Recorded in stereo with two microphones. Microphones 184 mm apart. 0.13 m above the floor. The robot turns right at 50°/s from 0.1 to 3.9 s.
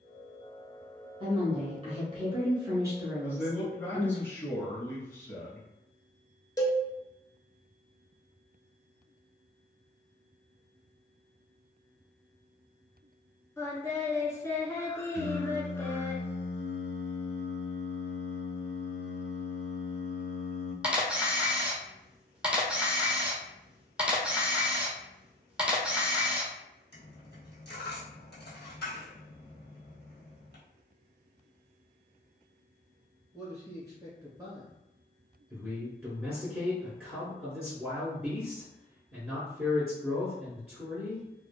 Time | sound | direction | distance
1.2 | a woman speaking | 115° right | 1.3 m
3.2 | a man speaking | 20° right | 1.8 m
6.6 | a cowbell | 20° left (ahead or behind) | 0.6 m
13.6 | singing | 15° left (ahead or behind) | 0.7 m
15.1 | singing | 65° left (ahead or behind) | 1.6 m
20.8 | a camera shutter | 5° right (ahead or behind) | 1.0 m
26.9 | a dropped coin | 60° left (ahead or behind) | 1.3 m
33.3 | a man speaking | 20° right (ahead or behind) | 1.6 m
35.5 | a man speaking | 5° right (ahead or behind) | 1.3 m